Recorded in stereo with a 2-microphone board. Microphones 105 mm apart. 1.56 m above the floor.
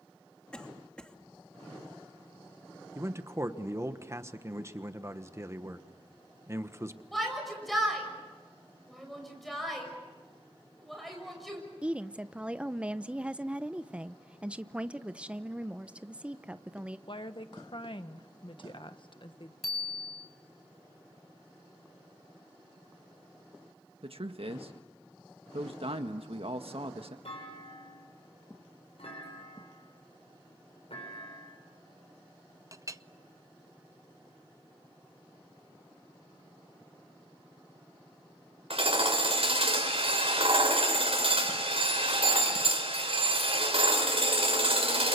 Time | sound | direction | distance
0.5 | a cough | 10° left (ahead or behind) | 2.5 m
3.0 | a man speaking | 30° right (ahead or behind) | 1.3 m
7.1 | a shout | centre (ahead or behind) | 6.5 m
11.8 | a woman speaking | 10° right (ahead or behind) | 0.7 m
17.1 | a woman speaking | 55° left (ahead or behind) | 1.2 m
19.6 | a bicycle bell | centre (ahead or behind) | 7 m
24.0 | a man speaking | 70° right (ahead or behind) | 1.6 m
27.2 | a clunk | 75° left (ahead or behind) | 6.5 m
32.7 | a clink | 30° right (ahead or behind) | 0.5 m
38.7 | hammering | 75° right (ahead or behind) | 5 m